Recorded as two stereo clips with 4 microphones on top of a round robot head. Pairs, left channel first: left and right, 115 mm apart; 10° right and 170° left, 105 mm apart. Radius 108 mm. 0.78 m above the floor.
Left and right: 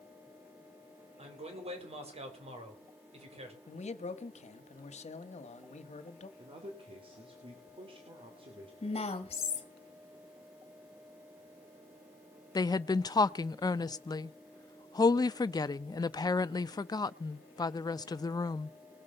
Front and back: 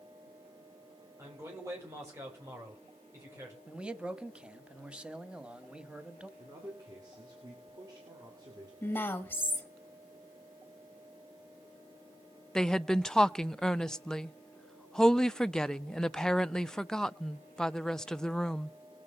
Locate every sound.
1.2 s a man speaking: 120° right, 4.5 m
3.7 s a man speaking: 90° left, 1.4 m
6.4 s a man speaking: 130° right, 3 m
8.8 s a woman speaking: 60° left, 1.4 m
12.6 s a woman speaking: 75° left, 0.5 m